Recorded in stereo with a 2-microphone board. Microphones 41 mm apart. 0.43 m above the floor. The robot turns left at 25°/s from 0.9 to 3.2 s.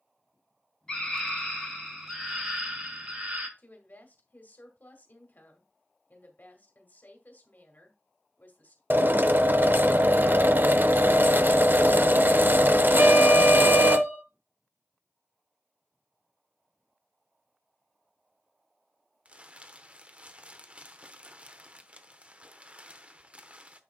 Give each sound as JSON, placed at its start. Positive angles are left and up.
{"t": 0.9, "sound": "a scream", "azimuth_deg": 20, "distance_m": 3.0}
{"t": 3.6, "sound": "a woman speaking", "side_deg": 50, "distance_m": 2.0}
{"t": 8.9, "sound": "a drill", "side_deg": -55, "distance_m": 0.6}
{"t": 13.0, "sound": "an alarm", "side_deg": -65, "distance_m": 5.0}
{"t": 19.2, "sound": "crumpling", "side_deg": -30, "distance_m": 0.8}